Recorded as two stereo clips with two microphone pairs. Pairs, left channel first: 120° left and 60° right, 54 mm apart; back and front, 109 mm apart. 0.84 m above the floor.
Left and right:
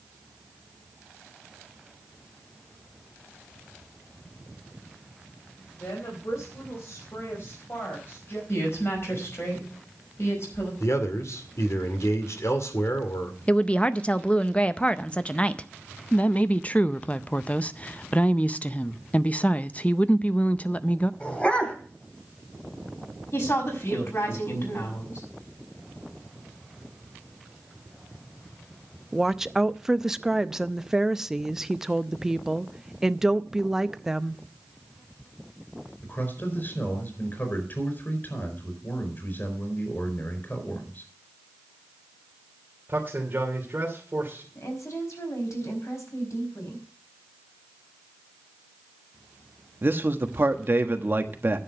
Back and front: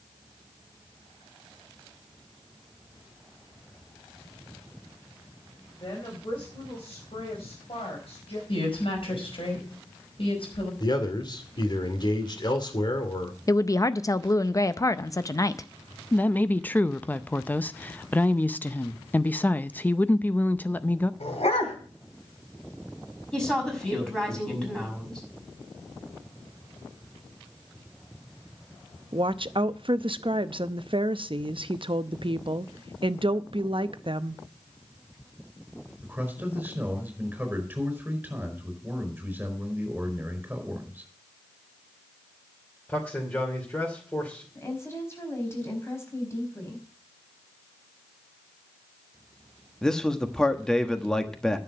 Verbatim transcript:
Then a brisk little spray of sparks. It's mattress straight. The others either engaged elsewhere or... It would be hard to tell Blue and Gray apart on such a night. That may be true, replied Porthos, but I am used to him. And besides, he wouldn't be willing to let me go. He saw the field rising into nouns. Watch out for the scribes and the Pharisees, he told the people, and don't be like them. The crust of the snow has been covered two or three times with worms resembling the ordinary cutworms. Tucks in Johnny's dress force... The incidents related impressed me deeply. This was the part David liked best.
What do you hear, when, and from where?
5.8 s a woman speaking: 130° left, 4 m; by 8.4 s 165° left, 4.5 m
8.5 s a woman speaking: 150° left, 5.5 m
10.8 s a man speaking: 135° left, 2 m
13.5 s a woman speaking: 170° left, 0.5 m
16.1 s a woman speaking: 145° left, 0.5 m
21.2 s a dog barking: 175° right, 2.5 m
23.3 s a woman speaking: 95° left, 5.5 m
29.1 s a woman speaking: 20° left, 0.5 m
36.0 s a man speaking: 75° left, 4.5 m
42.9 s a man speaking: 110° right, 2.5 m
44.5 s a woman speaking: 115° left, 4.5 m
49.8 s a man speaking: 100° right, 1.2 m